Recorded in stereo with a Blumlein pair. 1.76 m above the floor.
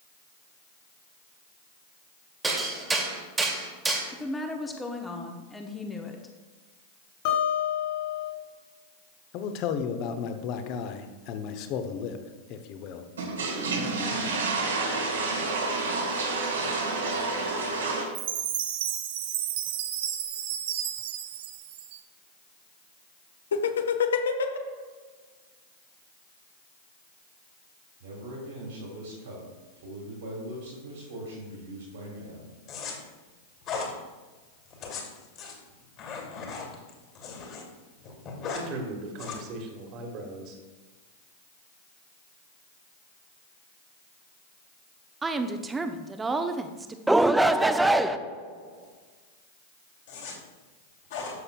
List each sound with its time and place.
2.4 s hammering: 15° right, 1.7 m
4.1 s a woman speaking: 10° left, 1.0 m
7.2 s a guitar: 50° left, 3 m
9.3 s a man speaking: 40° left, 0.9 m
13.2 s a toilet flushing: 65° right, 1.6 m
18.1 s a chime: 50° right, 0.7 m
23.5 s laughter: 65° left, 1.0 m
28.0 s a man speaking: 60° right, 2 m
32.7 s a zipper: 35° left, 2 m
38.5 s a man speaking: 40° right, 1.8 m
45.2 s a woman speaking: 15° right, 0.8 m
47.1 s a shout: 5° right, 0.5 m
50.1 s a zipper: 55° left, 2.5 m